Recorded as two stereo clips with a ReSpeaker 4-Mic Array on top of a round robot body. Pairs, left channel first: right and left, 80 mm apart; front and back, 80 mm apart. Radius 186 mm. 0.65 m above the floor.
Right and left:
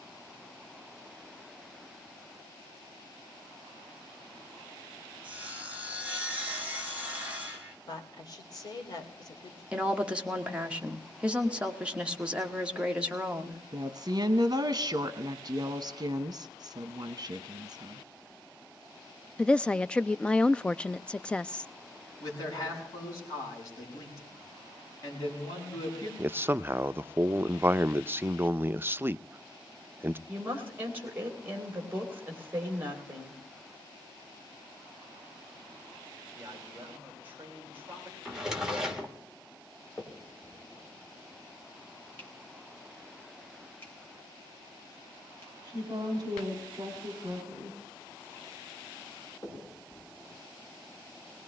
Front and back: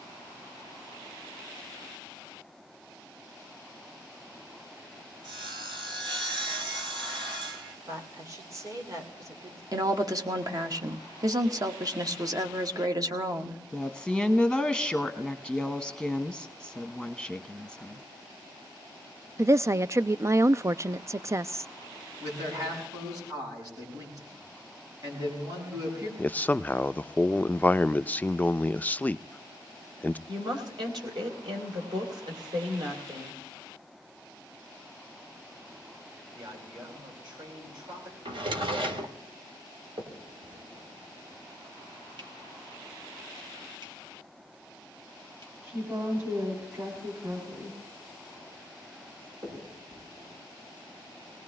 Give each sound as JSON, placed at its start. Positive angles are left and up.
{"t": 5.2, "sound": "sawing", "azimuth_deg": 160, "distance_m": 3.0}
{"t": 7.9, "sound": "a woman speaking", "azimuth_deg": -130, "distance_m": 2.5}
{"t": 9.7, "sound": "a woman speaking", "azimuth_deg": 160, "distance_m": 1.6}
{"t": 13.7, "sound": "a woman speaking", "azimuth_deg": 90, "distance_m": 1.2}
{"t": 19.4, "sound": "a woman speaking", "azimuth_deg": -160, "distance_m": 0.5}
{"t": 22.2, "sound": "a man speaking", "azimuth_deg": -140, "distance_m": 7.0}
{"t": 26.2, "sound": "a man speaking", "azimuth_deg": 50, "distance_m": 0.6}
{"t": 30.3, "sound": "a woman speaking", "azimuth_deg": 155, "distance_m": 3.0}
{"t": 36.4, "sound": "a man speaking", "azimuth_deg": 155, "distance_m": 5.5}
{"t": 38.2, "sound": "a drawer", "azimuth_deg": 175, "distance_m": 1.6}
{"t": 40.0, "sound": "a finger snap", "azimuth_deg": -160, "distance_m": 3.5}
{"t": 45.6, "sound": "a woman speaking", "azimuth_deg": 130, "distance_m": 2.5}
{"t": 49.4, "sound": "a finger snap", "azimuth_deg": -140, "distance_m": 9.5}